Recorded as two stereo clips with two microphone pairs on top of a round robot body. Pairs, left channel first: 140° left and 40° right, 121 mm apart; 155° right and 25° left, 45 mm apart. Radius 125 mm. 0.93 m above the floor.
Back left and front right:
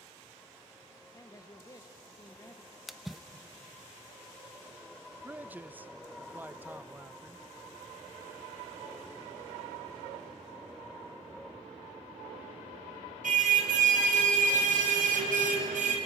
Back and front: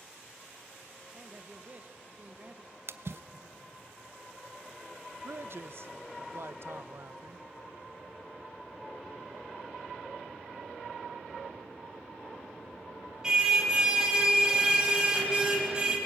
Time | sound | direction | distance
1.1 | a man speaking | 75° left | 1.8 m
2.9 | a splash | 45° left | 0.8 m
5.2 | a man speaking | 30° left | 0.8 m
13.2 | a car horn | 45° right | 3.5 m